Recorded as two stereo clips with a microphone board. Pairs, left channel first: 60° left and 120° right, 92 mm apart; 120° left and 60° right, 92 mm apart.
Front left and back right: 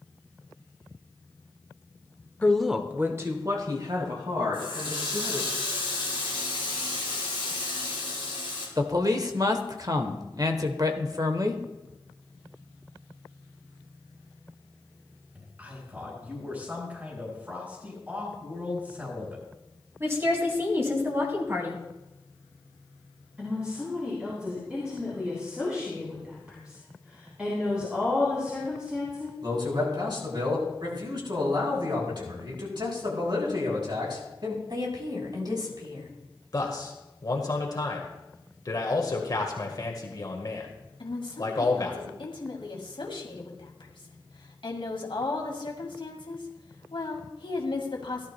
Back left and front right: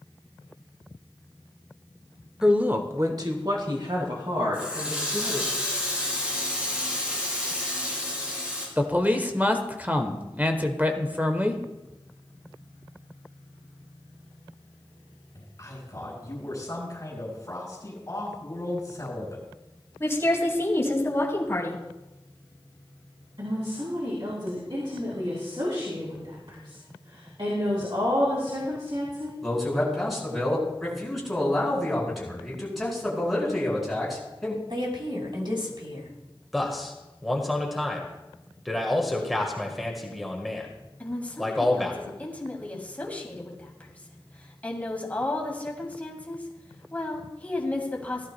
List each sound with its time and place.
2.4 s a woman speaking: 15° left, 1.0 m; by 5.5 s 95° right, 4 m
4.5 s a running tap: 140° right, 4.5 m
8.8 s a man speaking: 125° right, 1.2 m
15.3 s a man speaking: 175° left, 3.5 m
20.0 s a woman speaking: straight behind, 3 m
23.4 s a woman speaking: 40° right, 3.5 m
29.4 s a man speaking: 150° right, 5.5 m
34.7 s a woman speaking: 85° right, 3.5 m
36.5 s a man speaking: 30° left, 1.6 m
41.0 s a woman speaking: 45° left, 2 m